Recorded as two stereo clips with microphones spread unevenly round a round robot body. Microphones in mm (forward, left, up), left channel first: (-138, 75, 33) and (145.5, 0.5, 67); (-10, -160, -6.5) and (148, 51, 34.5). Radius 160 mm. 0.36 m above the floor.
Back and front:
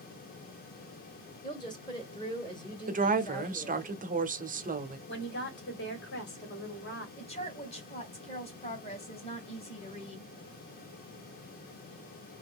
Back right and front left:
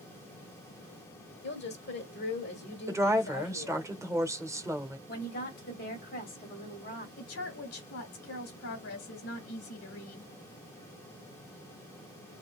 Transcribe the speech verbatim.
You'll just put it through as you do. The driver started the horses slowly. When he got to the bare crest of a little rock, the chart which plots Carol's progress is not easy to read.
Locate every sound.
1.4 s a woman speaking: 130° right, 1.5 m
2.9 s a woman speaking: 30° right, 0.8 m
5.1 s a woman speaking: 165° right, 1.9 m
7.2 s a woman speaking: 130° right, 1.8 m